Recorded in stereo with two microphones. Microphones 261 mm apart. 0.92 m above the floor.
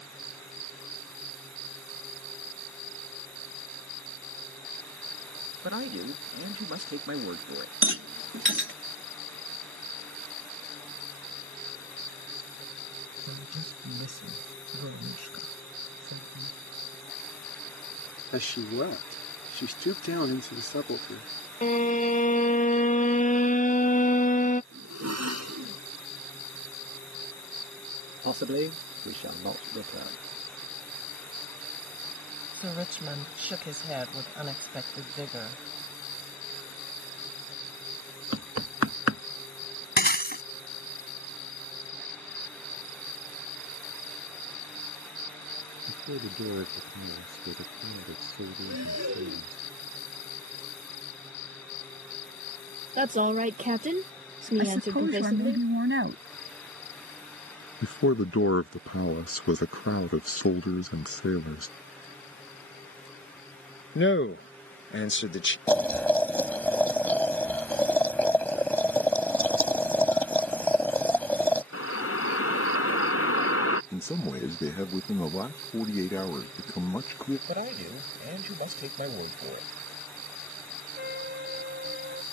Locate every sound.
5.6 s a man speaking: 60° right (ahead or behind)
7.8 s a rattle: 50° right (ahead or behind)
13.3 s a woman speaking: 75° right (ahead or behind)
18.3 s a man speaking: 60° left (ahead or behind)
21.6 s a violin: 30° left (ahead or behind)
24.7 s a zipper: 80° right
28.2 s a man speaking: 60° right (ahead or behind)
32.5 s a woman speaking: 5° right (ahead or behind)
38.3 s knocking: 65° right (ahead or behind)
40.0 s breaking glass: 35° left (ahead or behind)
45.9 s a man speaking: 75° right (ahead or behind)
48.6 s breathing: 80° right
53.0 s a woman speaking: 30° right (ahead or behind)
54.6 s a woman speaking: 50° right (ahead or behind)
57.8 s a man speaking: 60° left (ahead or behind)
64.0 s a man speaking: 50° left (ahead or behind)
65.7 s boiling: 5° left (ahead or behind)
71.7 s a whoosh: 60° left (ahead or behind)
73.9 s a man speaking: 10° left (ahead or behind)
77.5 s a man speaking: 35° right (ahead or behind)
81.0 s a trumpet: 40° right (ahead or behind)